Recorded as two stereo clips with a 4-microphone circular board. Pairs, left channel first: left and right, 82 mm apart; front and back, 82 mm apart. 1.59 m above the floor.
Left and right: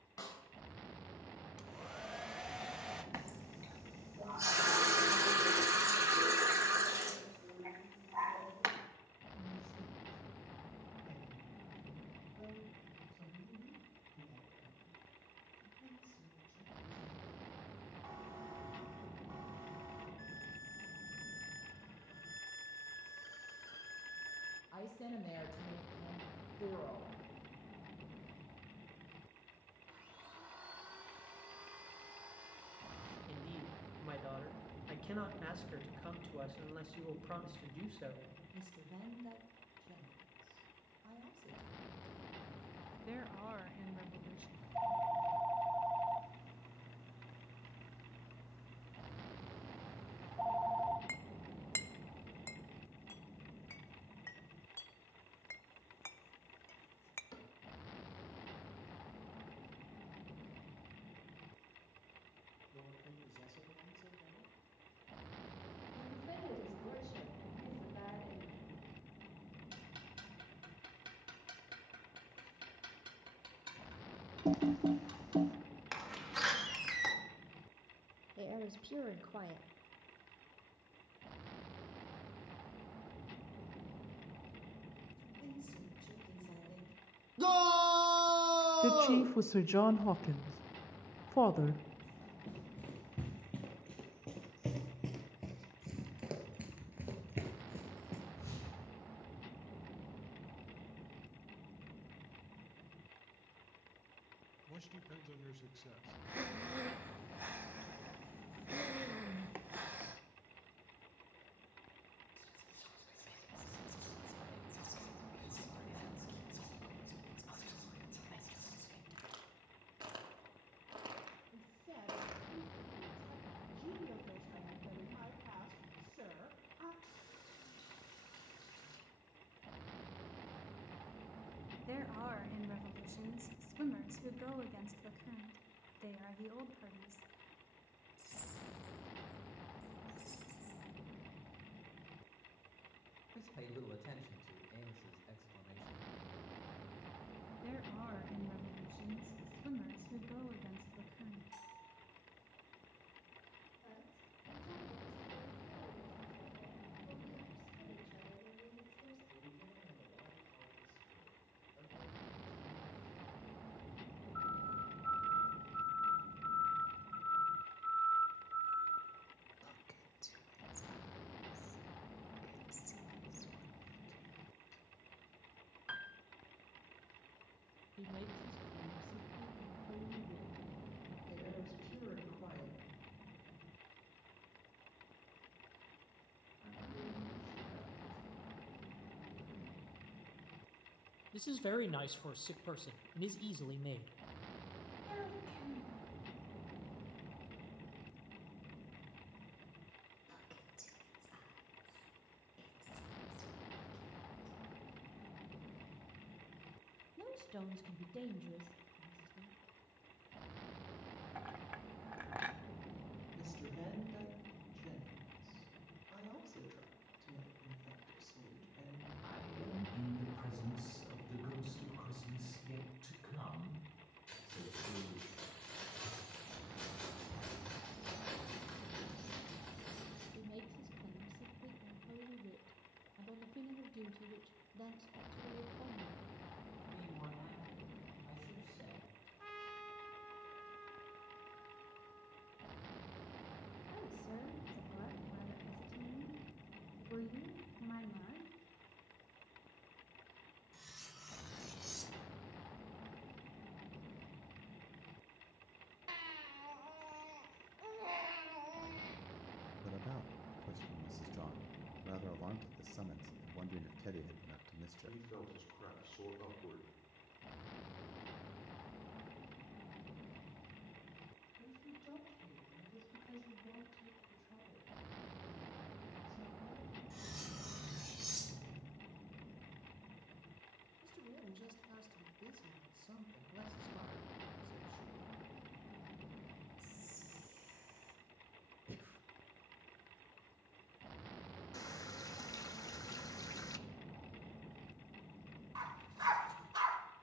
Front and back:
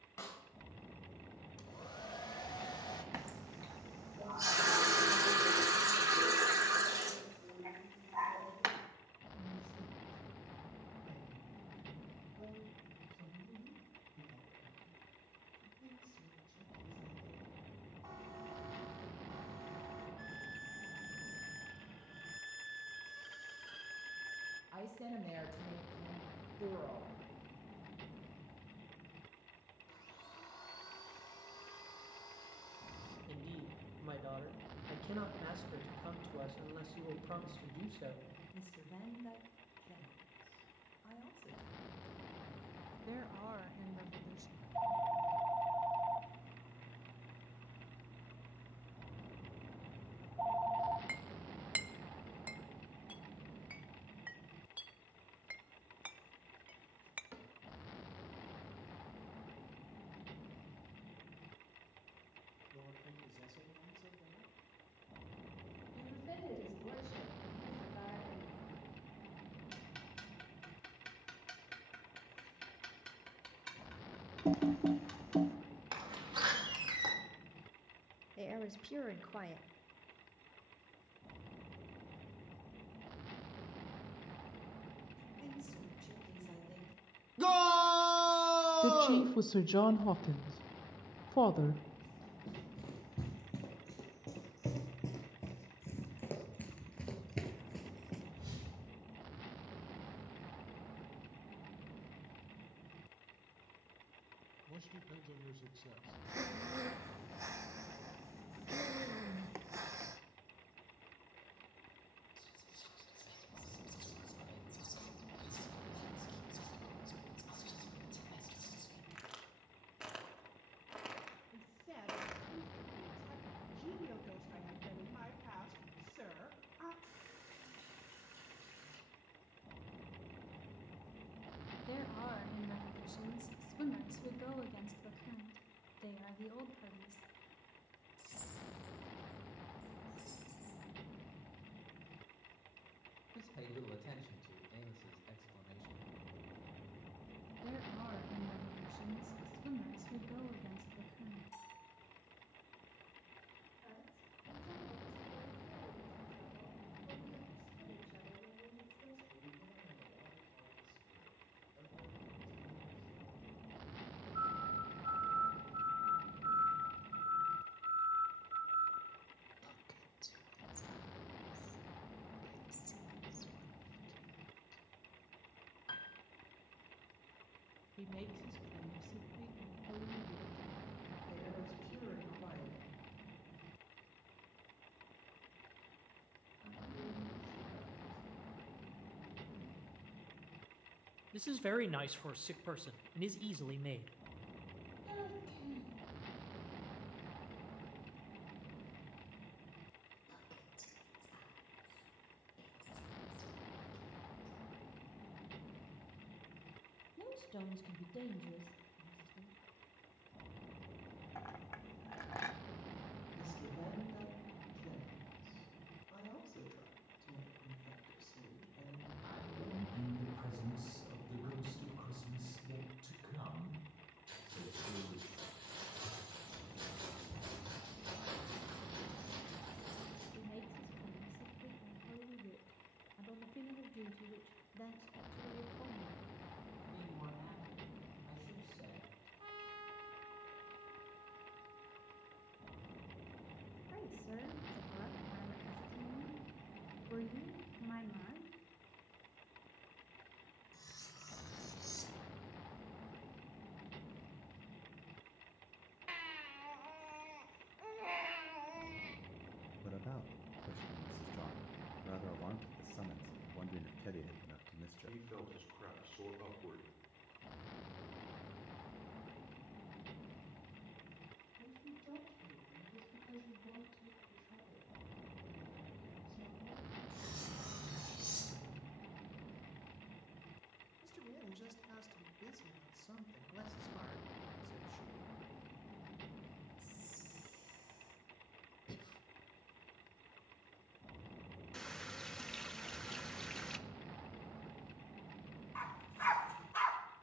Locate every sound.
0.2 s a snare drum: 50° left, 3 m
1.6 s a hair dryer: 10° right, 1.3 m
3.1 s a running tap: 140° right, 1.6 m
9.3 s a man speaking: 170° left, 7.5 m
15.6 s a woman speaking: 160° left, 7.5 m
18.0 s a buzzer: 145° right, 3.5 m
20.2 s a violin: 95° left, 0.8 m
24.7 s a woman speaking: 125° left, 1.4 m
29.9 s a blender: 20° right, 2 m
33.3 s a woman speaking: 165° right, 1.8 m
38.5 s a woman speaking: 65° right, 2.5 m
43.1 s a woman speaking: 155° right, 0.5 m
44.6 s a phone ringing: 165° right, 0.5 m
51.1 s a clink: 120° left, 0.5 m
57.3 s a cupboard door: 115° left, 1.6 m
62.7 s a man speaking: 140° left, 1.9 m
66.0 s a woman speaking: 50° left, 5 m
69.7 s ticking: 80° right, 3 m
74.5 s typing on a keyboard: 125° right, 0.6 m
75.9 s a door slam: 175° right, 1.9 m
78.4 s a woman speaking: 95° right, 0.9 m
85.2 s a woman speaking: 100° left, 5 m
87.4 s a shout: 105° right, 1.0 m
88.8 s a woman speaking: 30° left, 0.7 m
92.0 s running footsteps: 25° left, 3.5 m; by 98.2 s 100° right, 1.9 m
98.3 s a whoosh: 145° left, 9.5 m
104.7 s a man speaking: 175° right, 1.3 m
106.2 s breathing: 145° right, 0.8 m
112.4 s whispering: 25° left, 1.8 m
119.1 s a crack: 100° right, 2 m
121.5 s a woman speaking: 100° right, 1.8 m
127.0 s a running tap: 120° left, 3.5 m
131.9 s a woman speaking: 30° right, 1.2 m
138.2 s keys jangling: 145° left, 9 m
143.3 s a man speaking: 40° left, 2.0 m
147.6 s a woman speaking: 155° right, 1.1 m
151.5 s a bell: 55° left, 7 m
153.8 s a woman speaking: 120° left, 6 m
159.3 s a man speaking: 160° left, 6.5 m
164.3 s a siren: 175° left, 8 m; by 169.0 s 160° right, 8 m
169.6 s whispering: 40° left, 1.1 m
175.9 s a piano: 15° right, 0.6 m
178.0 s a woman speaking: 100° right, 1.7 m
181.3 s a woman speaking: 55° left, 5 m
186.6 s a man speaking: 145° left, 9.5 m
191.3 s a man speaking: 105° left, 0.8 m
195.1 s a child speaking: 165° right, 2.5 m
200.3 s whispering: 10° right, 3 m
207.2 s a woman speaking: 10° right, 1.5 m
211.3 s a clink: 30° right, 0.7 m
213.3 s a woman speaking: 5° right, 4 m
219.2 s a man speaking: 170° left, 7.5 m
224.3 s keys jangling: 170° left, 5 m
230.3 s a woman speaking: 65° right, 0.9 m
236.8 s a man speaking: 150° left, 7.5 m
239.4 s a trumpet: 175° left, 1.4 m
243.9 s a woman speaking: 65° left, 1.8 m
250.7 s cutlery clinking: straight ahead, 0.9 m
256.1 s a baby crying: 110° right, 1.4 m
259.8 s a man speaking: 55° right, 0.7 m
265.1 s a man speaking: 110° left, 3.5 m
271.6 s a woman speaking: 175° right, 9 m
277.1 s cutlery clinking: 175° right, 5.5 m
281.0 s a man speaking: 90° right, 1.8 m
286.8 s whispering: 165° right, 7 m
288.9 s breathing: 20° right, 0.8 m
291.7 s a running tap: 80° left, 0.7 m
295.8 s a dog barking: 60° right, 3 m